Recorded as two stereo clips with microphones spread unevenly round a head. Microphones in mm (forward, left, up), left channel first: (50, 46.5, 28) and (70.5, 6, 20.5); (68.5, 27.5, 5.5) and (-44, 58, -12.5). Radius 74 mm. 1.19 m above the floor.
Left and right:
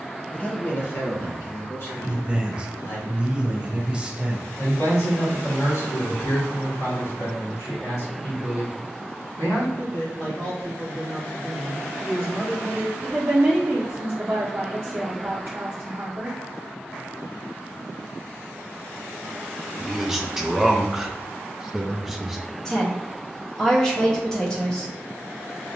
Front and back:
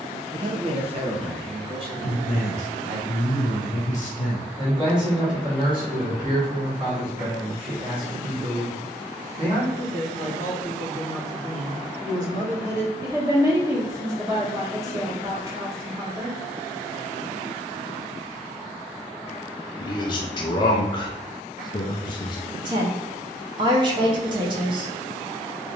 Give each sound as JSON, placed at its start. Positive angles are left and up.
{"t": 0.3, "sound": "a man speaking", "azimuth_deg": -175, "distance_m": 0.6}
{"t": 2.0, "sound": "a man speaking", "azimuth_deg": 0, "distance_m": 1.2}
{"t": 4.6, "sound": "a man speaking", "azimuth_deg": 120, "distance_m": 1.9}
{"t": 9.8, "sound": "a man speaking", "azimuth_deg": 180, "distance_m": 1.3}
{"t": 13.0, "sound": "a woman speaking", "azimuth_deg": -125, "distance_m": 0.9}
{"t": 19.8, "sound": "a man speaking", "azimuth_deg": -10, "distance_m": 0.5}
{"t": 22.6, "sound": "a woman speaking", "azimuth_deg": -160, "distance_m": 0.9}